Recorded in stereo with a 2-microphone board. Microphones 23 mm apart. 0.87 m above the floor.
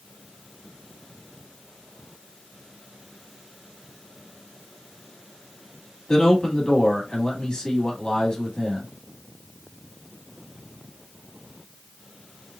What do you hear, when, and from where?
6.1 s a man speaking: 30° left (ahead or behind), 1.6 m